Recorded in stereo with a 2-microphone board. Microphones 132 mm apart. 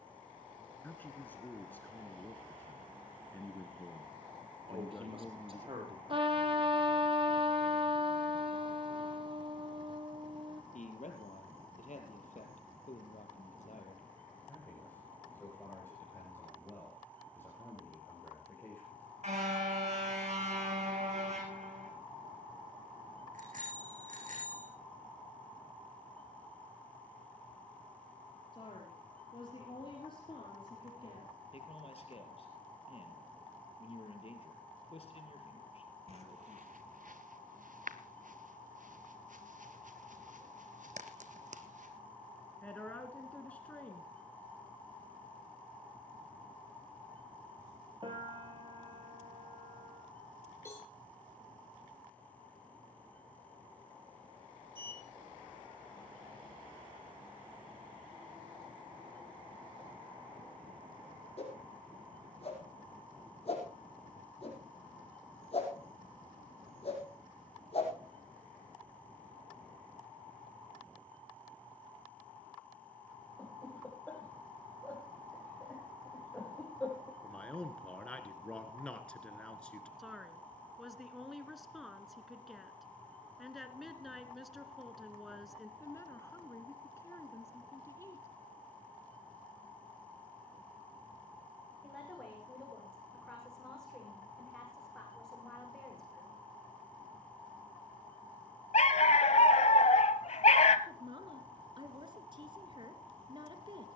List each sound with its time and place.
0.8 s a man speaking: 15° left (ahead or behind), 1.3 m
4.7 s a man speaking: 40° right (ahead or behind), 4 m
6.1 s a trumpet: 40° right (ahead or behind), 1.3 m
10.7 s a man speaking: 65° left (ahead or behind), 3 m
14.5 s a man speaking: 15° left (ahead or behind), 5 m
19.2 s a car horn: 60° right (ahead or behind), 3.5 m
23.3 s a bicycle bell: 75° right (ahead or behind), 5 m
28.5 s a woman speaking: 35° left (ahead or behind), 3 m
31.5 s a man speaking: 50° left (ahead or behind), 2.5 m
36.1 s footsteps: 50° right (ahead or behind), 0.6 m; by 42.0 s 70° right (ahead or behind), 3.5 m
41.0 s a crack: 65° right (ahead or behind), 1.1 m
42.6 s a woman speaking: 10° left (ahead or behind), 1.6 m
48.0 s a piano: 40° right (ahead or behind), 2 m
50.6 s a cowbell: 20° left (ahead or behind), 4 m
54.8 s a sliding door: 40° right (ahead or behind), 2 m
61.4 s a whoosh: 50° left (ahead or behind), 5 m
73.4 s laughter: 10° left (ahead or behind), 3.5 m
77.2 s a man speaking: 10° left (ahead or behind), 1.4 m
80.0 s a woman speaking: centre (ahead or behind), 1.2 m
85.8 s a woman speaking: 20° left (ahead or behind), 1.2 m
91.8 s a woman speaking: 5° left (ahead or behind), 7.5 m
98.7 s a dog barking: 60° left (ahead or behind), 0.8 m
100.9 s a woman speaking: 35° right (ahead or behind), 1.8 m